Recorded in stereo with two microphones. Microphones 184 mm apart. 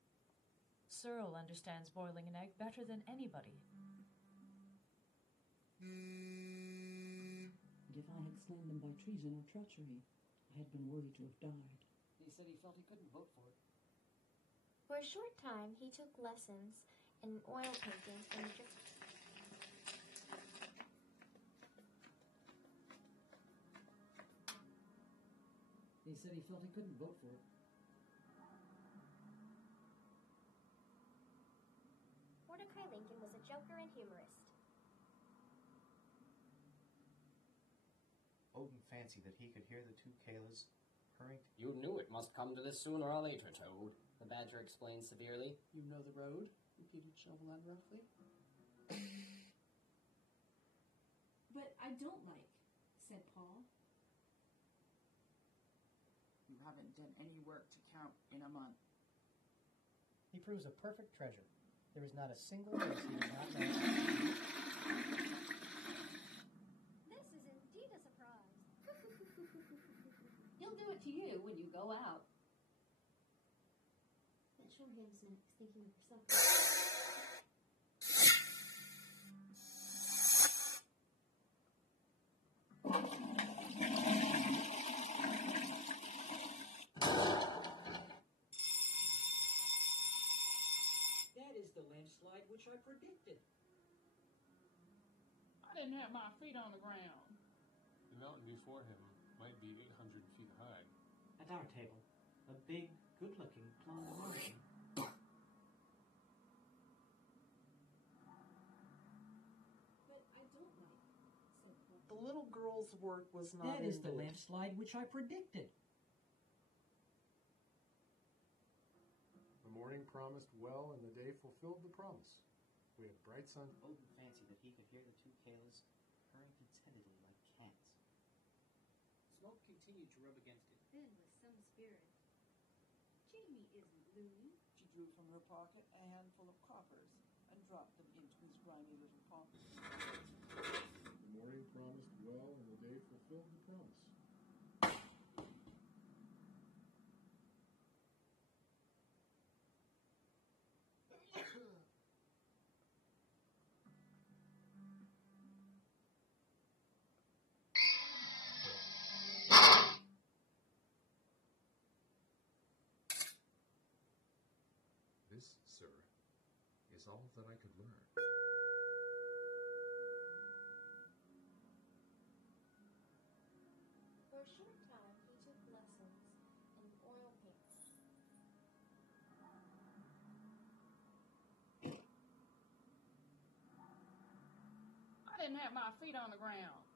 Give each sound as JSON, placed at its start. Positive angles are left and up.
{"t": 0.9, "sound": "a woman speaking", "side_deg": 5, "distance_m": 1.0}
{"t": 5.8, "sound": "a phone buzzing", "side_deg": -65, "distance_m": 0.5}
{"t": 7.9, "sound": "a woman speaking", "side_deg": 35, "distance_m": 5.0}
{"t": 12.2, "sound": "a man speaking", "side_deg": 30, "distance_m": 1.7}
{"t": 14.9, "sound": "a woman speaking", "side_deg": 10, "distance_m": 0.9}
{"t": 17.6, "sound": "frying", "side_deg": 45, "distance_m": 5.0}
{"t": 20.8, "sound": "running footsteps", "side_deg": 55, "distance_m": 1.4}
{"t": 24.5, "sound": "a snare drum", "side_deg": -10, "distance_m": 1.0}
{"t": 26.1, "sound": "a man speaking", "side_deg": -40, "distance_m": 3.0}
{"t": 32.5, "sound": "a woman speaking", "side_deg": 10, "distance_m": 1.0}
{"t": 38.5, "sound": "a man speaking", "side_deg": -20, "distance_m": 2.0}
{"t": 41.6, "sound": "a man speaking", "side_deg": 25, "distance_m": 1.1}
{"t": 45.7, "sound": "a woman speaking", "side_deg": 30, "distance_m": 1.1}
{"t": 48.9, "sound": "a snare drum", "side_deg": 50, "distance_m": 1.2}
{"t": 51.5, "sound": "a woman speaking", "side_deg": 40, "distance_m": 2.0}
{"t": 56.5, "sound": "a woman speaking", "side_deg": 20, "distance_m": 1.8}
{"t": 60.3, "sound": "a man speaking", "side_deg": -25, "distance_m": 1.0}
{"t": 62.7, "sound": "a toilet flushing", "side_deg": -5, "distance_m": 0.7}
{"t": 67.0, "sound": "a woman speaking", "side_deg": -10, "distance_m": 1.1}
{"t": 68.8, "sound": "laughter", "side_deg": -10, "distance_m": 3.0}
{"t": 70.6, "sound": "a woman speaking", "side_deg": 35, "distance_m": 1.5}
{"t": 74.6, "sound": "a woman speaking", "side_deg": -20, "distance_m": 3.0}
{"t": 76.3, "sound": "a whoosh", "side_deg": 20, "distance_m": 0.7}
{"t": 82.8, "sound": "a toilet flushing", "side_deg": 40, "distance_m": 0.5}
{"t": 87.0, "sound": "a door slam", "side_deg": 25, "distance_m": 1.0}
{"t": 88.5, "sound": "a fire alarm", "side_deg": 35, "distance_m": 2.5}
{"t": 91.3, "sound": "a man speaking", "side_deg": 65, "distance_m": 6.0}
{"t": 95.6, "sound": "a woman speaking", "side_deg": 30, "distance_m": 1.1}
{"t": 98.1, "sound": "a man speaking", "side_deg": 25, "distance_m": 1.3}
{"t": 101.4, "sound": "a man speaking", "side_deg": -5, "distance_m": 2.0}
{"t": 104.0, "sound": "throat clearing", "side_deg": 25, "distance_m": 2.0}
{"t": 110.0, "sound": "a woman speaking", "side_deg": 40, "distance_m": 5.0}
{"t": 112.1, "sound": "a woman speaking", "side_deg": 0, "distance_m": 1.5}
{"t": 113.6, "sound": "a man speaking", "side_deg": -30, "distance_m": 1.0}
{"t": 119.6, "sound": "a man speaking", "side_deg": -15, "distance_m": 1.4}
{"t": 123.8, "sound": "a man speaking", "side_deg": 25, "distance_m": 1.6}
{"t": 129.3, "sound": "a man speaking", "side_deg": 75, "distance_m": 3.5}
{"t": 130.9, "sound": "a woman speaking", "side_deg": 65, "distance_m": 4.0}
{"t": 134.8, "sound": "a woman speaking", "side_deg": 30, "distance_m": 1.5}
{"t": 139.5, "sound": "writing", "side_deg": 5, "distance_m": 2.0}
{"t": 141.2, "sound": "a man speaking", "side_deg": -40, "distance_m": 3.0}
{"t": 144.8, "sound": "a door slam", "side_deg": 35, "distance_m": 1.6}
{"t": 151.1, "sound": "a sneeze", "side_deg": -35, "distance_m": 1.7}
{"t": 157.8, "sound": "a drill", "side_deg": 25, "distance_m": 0.9}
{"t": 163.1, "sound": "a camera shutter", "side_deg": 20, "distance_m": 2.5}
{"t": 165.3, "sound": "a man speaking", "side_deg": -20, "distance_m": 2.0}
{"t": 168.2, "sound": "an alarm", "side_deg": -20, "distance_m": 1.5}
{"t": 174.3, "sound": "a woman speaking", "side_deg": 60, "distance_m": 5.0}
{"t": 177.6, "sound": "keys jangling", "side_deg": 70, "distance_m": 5.0}
{"t": 181.8, "sound": "a thud", "side_deg": 45, "distance_m": 0.8}
{"t": 185.3, "sound": "a woman speaking", "side_deg": 20, "distance_m": 1.2}